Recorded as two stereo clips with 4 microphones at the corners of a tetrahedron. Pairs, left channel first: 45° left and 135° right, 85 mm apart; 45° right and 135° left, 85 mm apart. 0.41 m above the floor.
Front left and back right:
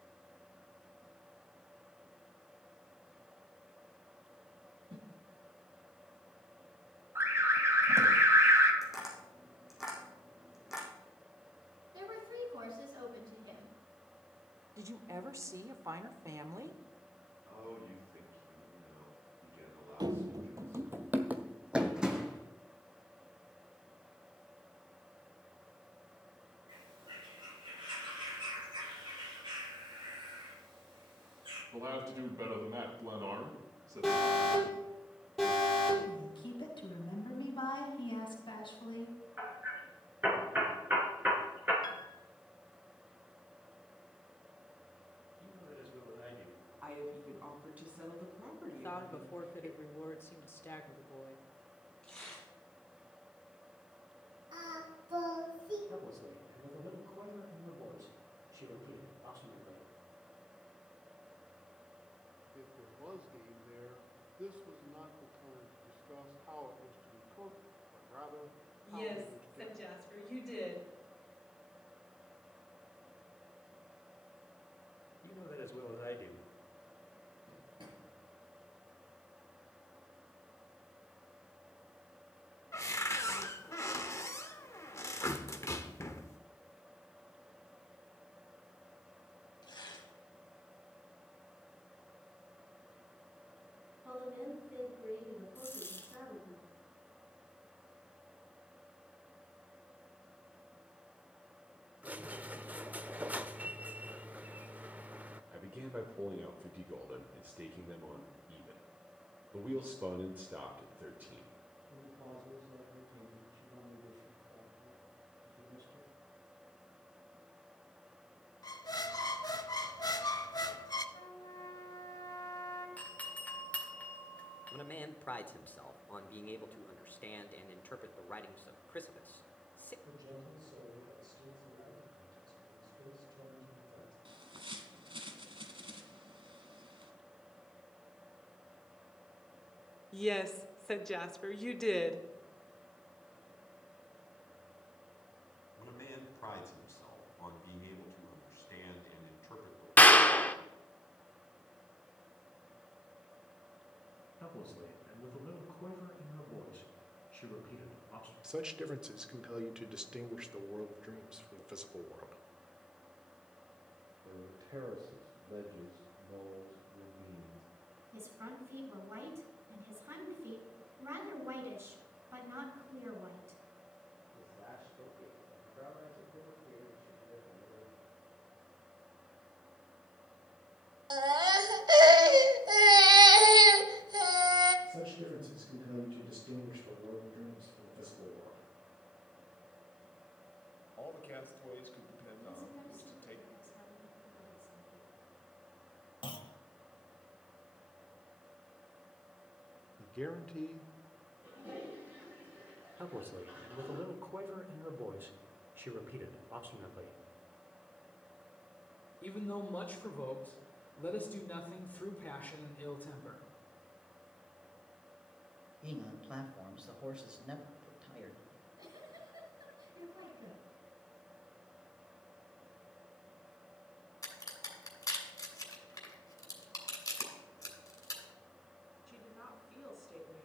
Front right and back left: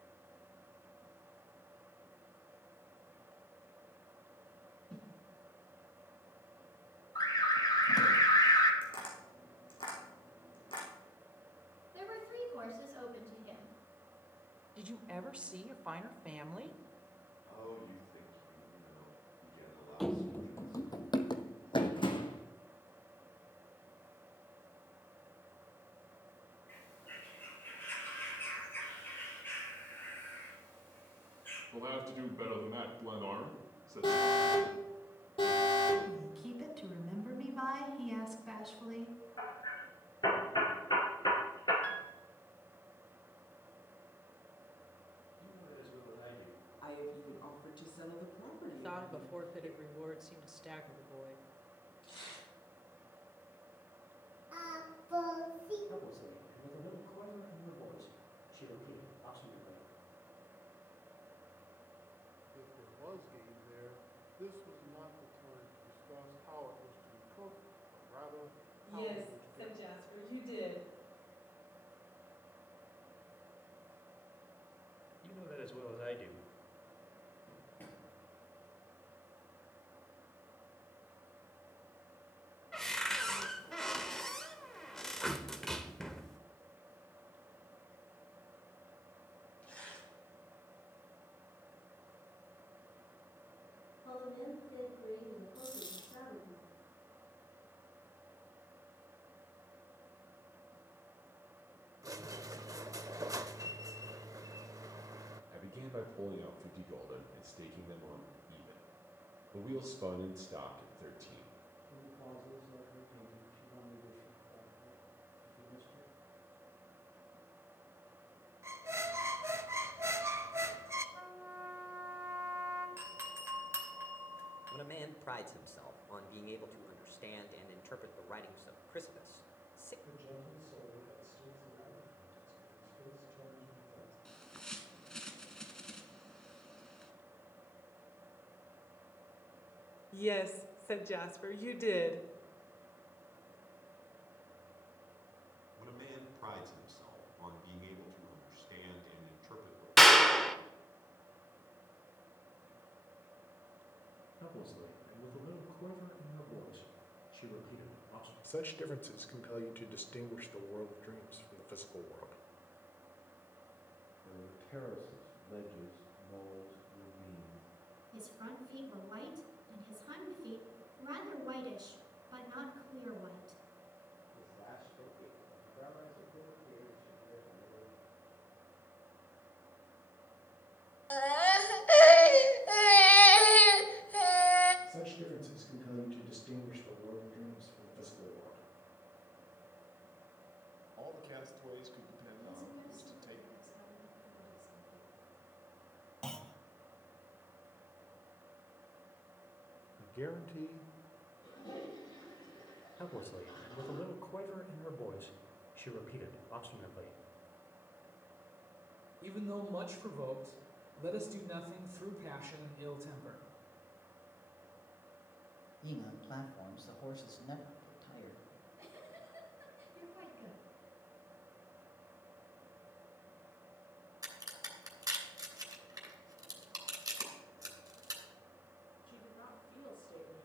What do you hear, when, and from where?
4.9 s a whoosh: 125° right, 3.5 m
7.2 s an alarm: 80° right, 1.8 m
8.8 s tapping: 50° right, 4.5 m
11.9 s a woman speaking: 165° right, 4.5 m
14.8 s a woman speaking: 160° right, 1.0 m
17.4 s a man speaking: 75° right, 5.5 m
20.0 s running footsteps: 130° right, 0.6 m; by 22.4 s 50° right, 1.5 m
26.7 s a bird: 110° right, 5 m
31.7 s a man speaking: straight behind, 3.5 m
34.0 s an alarm: 45° right, 7.5 m
36.0 s a woman speaking: 50° left, 3.5 m
39.4 s hammering: 70° right, 5.5 m
41.8 s a piano: 25° left, 1.6 m
45.4 s a man speaking: 60° right, 7.5 m
46.8 s a woman speaking: 60° right, 3.5 m
48.7 s a woman speaking: 60° left, 1.0 m
52.0 s tearing paper: 35° right, 4 m
54.5 s singing: 155° right, 4.5 m
55.9 s a man speaking: 90° right, 8.5 m
62.5 s a man speaking: 165° left, 1.4 m
68.8 s a woman speaking: 45° right, 7.5 m
75.2 s a man speaking: 25° left, 1.6 m
77.5 s a drawer: 115° right, 4 m
82.7 s a cupboard door: 35° left, 1.0 m
89.6 s tearing paper: 25° left, 3.5 m
94.0 s a woman speaking: 65° right, 5 m
95.5 s a dropped coin: 20° right, 1.2 m
102.0 s a squeak: 160° left, 0.6 m
105.5 s a man speaking: 160° left, 1.2 m
111.9 s a man speaking: 100° right, 6.5 m
118.6 s a squeak: 80° left, 0.7 m
121.2 s a trumpet: 75° left, 2.5 m
123.0 s a doorbell: 105° left, 2 m
124.7 s a man speaking: 10° right, 0.9 m
130.1 s a man speaking: 165° right, 8 m
134.2 s a bird: 130° right, 1.3 m
140.1 s a woman speaking: 35° right, 0.9 m
145.8 s a man speaking: 100° left, 2.5 m
150.0 s a clap: 35° left, 0.8 m
154.4 s a man speaking: 30° right, 4 m
158.4 s a man speaking: 65° right, 1.0 m
164.2 s a man speaking: 110° right, 1.5 m
168.1 s a woman speaking: 170° left, 4 m
174.3 s a man speaking: 70° right, 5.5 m
181.1 s a baby crying: 115° right, 0.7 m
184.8 s a man speaking: 120° right, 7 m
191.0 s a man speaking: 110° left, 1.9 m
192.4 s a woman speaking: 25° right, 5 m
196.2 s a clunk: 35° left, 0.7 m
200.0 s a man speaking: 25° right, 0.9 m
201.4 s a toilet flushing: 70° right, 6.5 m
203.0 s a man speaking: 90° right, 1.5 m
209.2 s a man speaking: 105° left, 1.5 m
215.8 s a man speaking: 60° right, 2 m
218.5 s a giggle: 170° right, 8.5 m
224.2 s a crack: 90° left, 2.5 m
229.1 s a woman speaking: 45° right, 4 m